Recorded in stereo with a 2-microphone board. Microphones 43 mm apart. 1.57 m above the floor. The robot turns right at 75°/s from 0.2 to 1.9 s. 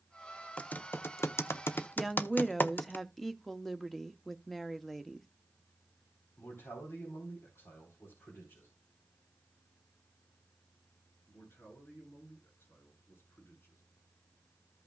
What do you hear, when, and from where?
0.6 s typing on a keyboard: 30° left (ahead or behind), 0.7 m; by 3.0 s 50° left (ahead or behind), 0.7 m
2.0 s a woman speaking: 5° left (ahead or behind), 0.9 m
6.4 s a man speaking: 75° left (ahead or behind), 4 m
11.3 s a man speaking: 65° left (ahead or behind), 8 m